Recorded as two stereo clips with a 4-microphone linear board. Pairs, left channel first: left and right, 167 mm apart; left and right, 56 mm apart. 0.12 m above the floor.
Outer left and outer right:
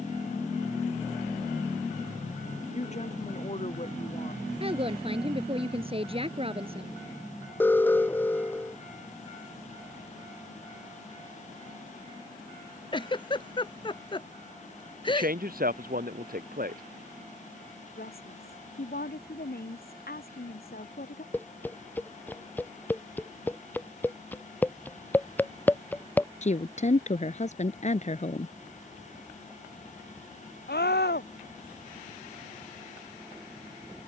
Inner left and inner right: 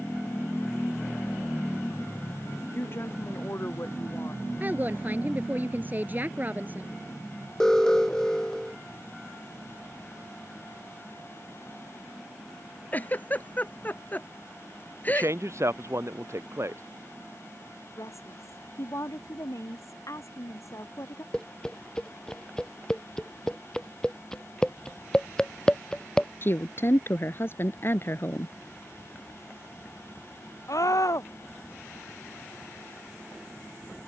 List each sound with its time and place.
2.7 s a woman speaking: 45° left (ahead or behind)
4.6 s a woman speaking: 35° right (ahead or behind)
7.6 s an alarm: 10° left (ahead or behind)
12.9 s a giggle: 30° left (ahead or behind)
15.1 s a man speaking: 60° right (ahead or behind)
18.0 s a woman speaking: 65° left (ahead or behind)
21.3 s tapping: 10° left (ahead or behind)
26.4 s a woman speaking: 45° left (ahead or behind)
30.7 s a scream: 80° left